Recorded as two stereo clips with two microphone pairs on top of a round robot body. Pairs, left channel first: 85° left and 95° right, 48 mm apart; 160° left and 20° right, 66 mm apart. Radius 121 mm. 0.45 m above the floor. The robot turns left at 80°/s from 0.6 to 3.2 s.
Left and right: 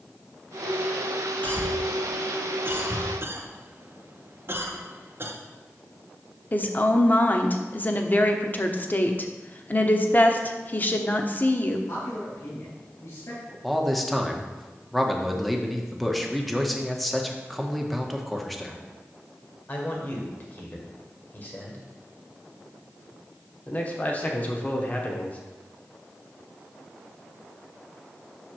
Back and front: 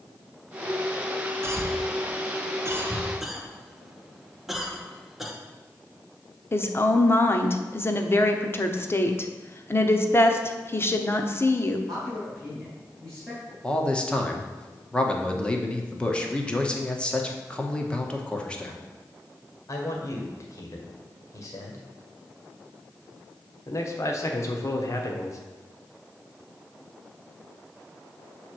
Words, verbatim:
His own mind is in a very perturbed state, and it is best he should not see you. All this time, Robin Hood lay beneath the bush, rejoicing at such a comely bout of quarterstaff. "I want you to keep it," he said. The next five seconds were full of happenings.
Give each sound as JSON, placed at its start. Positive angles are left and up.
{"t": 1.4, "sound": "a cough", "azimuth_deg": 30, "distance_m": 1.6}
{"t": 6.5, "sound": "a woman speaking", "azimuth_deg": 130, "distance_m": 1.1}
{"t": 11.9, "sound": "a man speaking", "azimuth_deg": 80, "distance_m": 3.5}
{"t": 13.6, "sound": "a man speaking", "azimuth_deg": 180, "distance_m": 1.3}
{"t": 19.7, "sound": "a man speaking", "azimuth_deg": 130, "distance_m": 2.0}
{"t": 23.7, "sound": "a man speaking", "azimuth_deg": 140, "distance_m": 1.3}